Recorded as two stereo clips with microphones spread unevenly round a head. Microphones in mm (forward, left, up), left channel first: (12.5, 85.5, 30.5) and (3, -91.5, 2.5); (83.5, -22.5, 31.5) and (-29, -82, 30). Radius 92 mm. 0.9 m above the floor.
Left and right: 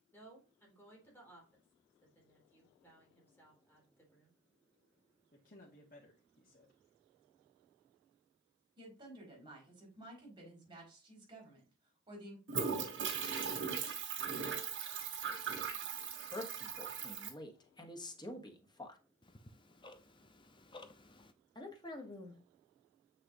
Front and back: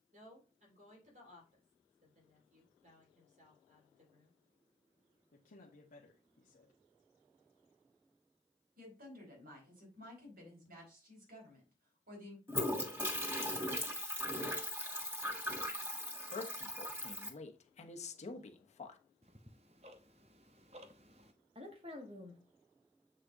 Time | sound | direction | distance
0.1 | a woman speaking | 165° left | 3.5 m
5.3 | a man speaking | 40° left | 1.3 m
8.8 | a woman speaking | 160° right | 4.5 m
12.5 | a toilet flushing | 80° right | 3 m
16.3 | a man speaking | 15° left | 1.3 m
19.2 | ticking | 155° left | 0.5 m
21.6 | a woman speaking | 155° left | 1.5 m